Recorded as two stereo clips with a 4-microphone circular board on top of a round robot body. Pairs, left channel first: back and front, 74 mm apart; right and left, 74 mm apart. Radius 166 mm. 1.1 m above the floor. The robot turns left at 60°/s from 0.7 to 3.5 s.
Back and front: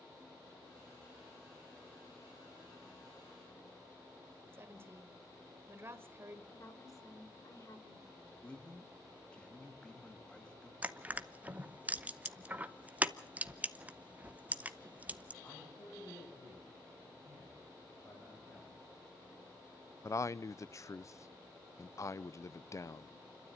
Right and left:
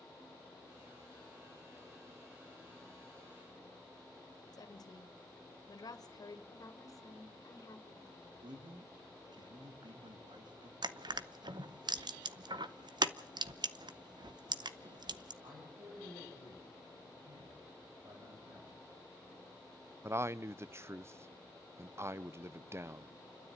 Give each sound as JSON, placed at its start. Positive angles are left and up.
{"t": 4.5, "sound": "a woman speaking", "azimuth_deg": -55, "distance_m": 2.5}
{"t": 6.5, "sound": "a woman speaking", "azimuth_deg": -135, "distance_m": 4.5}
{"t": 8.4, "sound": "a man speaking", "azimuth_deg": 105, "distance_m": 2.5}
{"t": 10.8, "sound": "crushing", "azimuth_deg": 70, "distance_m": 0.9}
{"t": 15.4, "sound": "a man speaking", "azimuth_deg": 130, "distance_m": 7.5}
{"t": 20.0, "sound": "a man speaking", "azimuth_deg": 140, "distance_m": 0.7}